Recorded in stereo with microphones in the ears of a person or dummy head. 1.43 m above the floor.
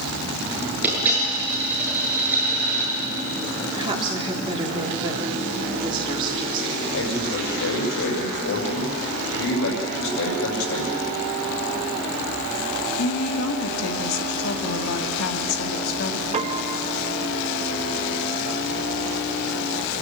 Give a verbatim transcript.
Perhaps I had better go to that room my visitor suggested. You need only take us a trouble about Captain Sando's brother.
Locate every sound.
0.8 s a dropped coin: 5° right (ahead or behind), 8.5 m
3.7 s a woman speaking: 20° right (ahead or behind), 3.5 m
6.9 s a man speaking: 80° left, 6.5 m
13.0 s a woman speaking: 80° left, 1.8 m
16.3 s a piano: 35° right (ahead or behind), 1.1 m